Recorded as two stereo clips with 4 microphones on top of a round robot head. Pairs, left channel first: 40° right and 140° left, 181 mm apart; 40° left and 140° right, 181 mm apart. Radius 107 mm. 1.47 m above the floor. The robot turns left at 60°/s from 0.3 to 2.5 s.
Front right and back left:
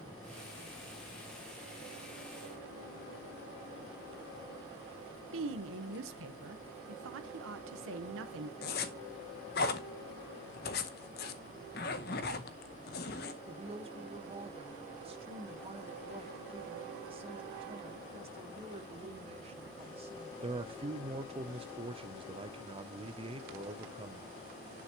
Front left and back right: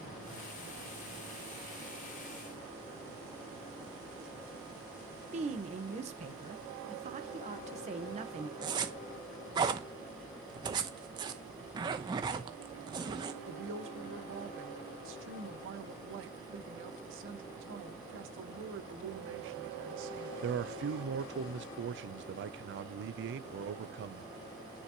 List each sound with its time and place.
5.3 s a woman speaking: 160° left, 1.2 m
8.6 s a zipper: 75° right, 0.8 m
13.5 s a woman speaking: 155° right, 1.4 m
20.4 s a man speaking: 155° right, 0.7 m